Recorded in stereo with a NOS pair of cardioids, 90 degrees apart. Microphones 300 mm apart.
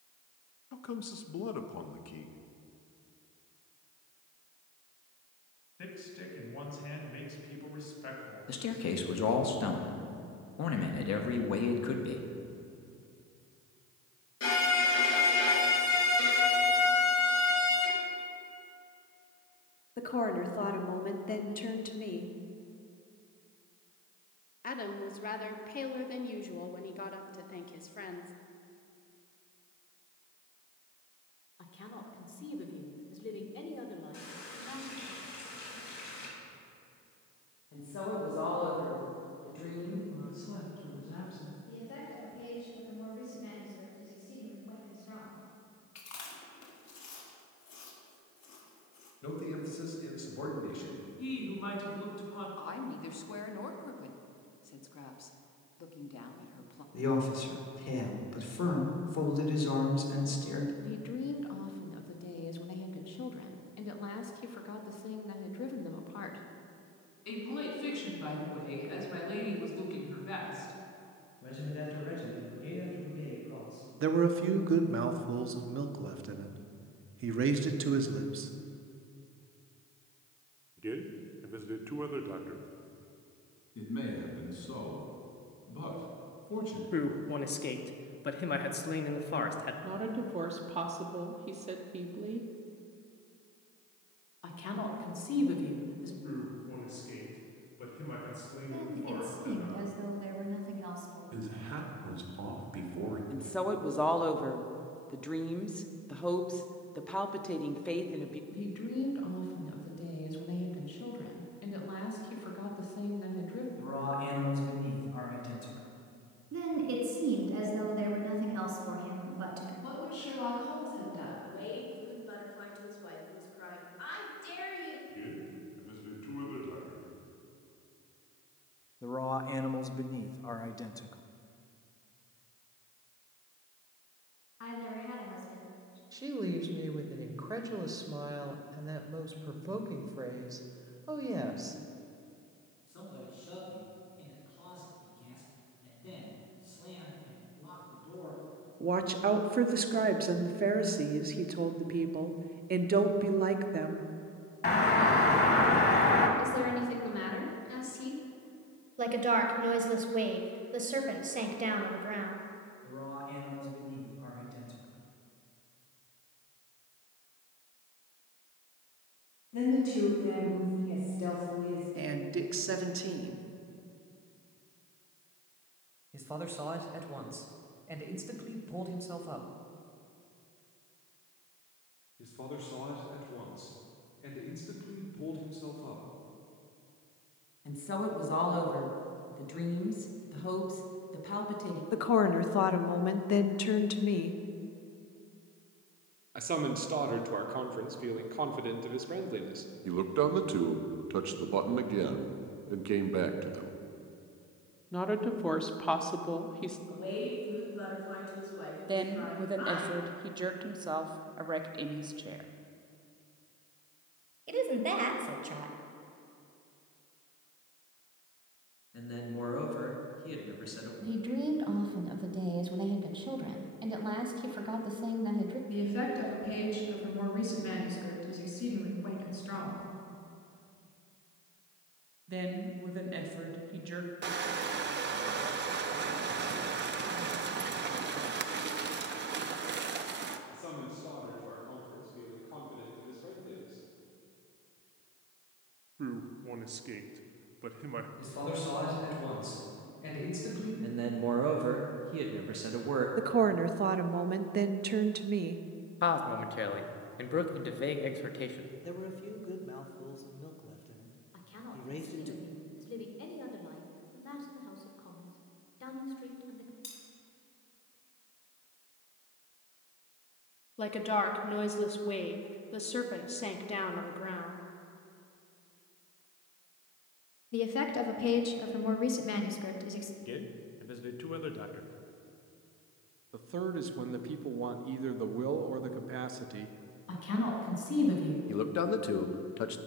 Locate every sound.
0.7 s a man speaking: 55° left, 0.6 m
5.8 s a man speaking: 55° left, 2.0 m
8.5 s a man speaking: 65° left, 1.0 m
14.4 s a violin: 65° left, 3 m
20.0 s a woman speaking: 30° left, 0.8 m
24.6 s a woman speaking: 30° left, 0.8 m
31.6 s a woman speaking: 40° left, 1.1 m
34.1 s a running tap: 65° left, 2.5 m
37.7 s a woman speaking: 65° left, 2 m
40.1 s a woman speaking: 55° left, 2 m
41.7 s a woman speaking: 65° left, 2 m
46.0 s chewing: 70° left, 1.4 m
49.2 s a man speaking: 60° left, 2 m
51.2 s a woman speaking: 65° left, 3 m
52.6 s a woman speaking: 55° left, 1.0 m
56.9 s a man speaking: 55° left, 1.5 m
60.8 s a woman speaking: 65° left, 1.0 m
67.2 s a woman speaking: 65° left, 2.5 m
71.4 s a man speaking: 55° left, 1.9 m
74.0 s a man speaking: 45° right, 0.8 m
80.8 s a man speaking: 10° right, 0.8 m
83.8 s a man speaking: 55° left, 2.0 m
86.9 s a man speaking: 35° left, 0.8 m
89.8 s a woman speaking: 20° right, 0.7 m
94.4 s a woman speaking: 60° left, 1.4 m
96.2 s a man speaking: 65° left, 1.8 m
98.7 s a woman speaking: 65° right, 1.7 m
101.3 s a man speaking: 70° right, 1.5 m
103.3 s a woman speaking: 5° left, 0.7 m
108.5 s a woman speaking: 50° left, 1.6 m
113.8 s a man speaking: 65° left, 2.5 m
116.5 s a woman speaking: 70° right, 2 m
119.8 s a woman speaking: 65° left, 2.5 m
121.4 s a woman speaking: 65° left, 2.0 m
125.1 s a man speaking: 60° left, 2.5 m
129.0 s a man speaking: 10° left, 0.5 m
134.6 s a woman speaking: 60° left, 2.5 m
136.1 s a woman speaking: 10° right, 0.9 m
142.9 s a man speaking: 65° left, 3 m
148.8 s a woman speaking: 30° right, 0.7 m
154.6 s a doorbell: 35° left, 1.3 m
156.4 s a woman speaking: 60° left, 1.6 m
159.0 s a woman speaking: 25° right, 1.0 m
162.8 s a man speaking: 65° left, 1.9 m
169.5 s a woman speaking: 65° left, 1.4 m
171.9 s a man speaking: 45° right, 0.8 m
176.1 s a man speaking: 10° right, 1.0 m
182.2 s a man speaking: 50° left, 1.1 m
187.7 s a woman speaking: 40° left, 1.4 m
191.9 s a woman speaking: 65° left, 0.7 m
196.3 s a man speaking: 30° right, 0.8 m
199.8 s a man speaking: 70° right, 0.7 m
204.9 s a woman speaking: 5° left, 0.7 m
206.9 s a woman speaking: 65° left, 2.5 m
208.9 s a woman speaking: 15° right, 0.6 m
214.5 s a woman speaking: 25° right, 1.0 m
218.9 s a man speaking: 55° left, 2 m
221.0 s a woman speaking: 15° right, 1.0 m
225.7 s a woman speaking: 60° left, 2.5 m
232.3 s a woman speaking: 45° right, 1.3 m
234.2 s crushing: 35° right, 0.6 m
240.5 s a man speaking: 70° left, 1.5 m
246.0 s a man speaking: 35° right, 0.6 m
248.2 s a man speaking: 65° left, 2.5 m
250.8 s a man speaking: 70° right, 0.7 m
253.2 s a woman speaking: 35° right, 0.5 m
256.0 s a man speaking: 40° left, 0.7 m
258.8 s a man speaking: 20° left, 0.9 m
261.3 s a woman speaking: 50° left, 1.4 m
266.8 s cutlery clinking: 60° left, 2.5 m
270.8 s a woman speaking: 20° left, 0.7 m
277.5 s a woman speaking: 60° left, 0.9 m
280.2 s a man speaking: 60° left, 0.8 m
283.3 s a man speaking: 50° right, 0.6 m
287.1 s a woman speaking: 55° left, 1.9 m
288.5 s a man speaking: 65° left, 0.7 m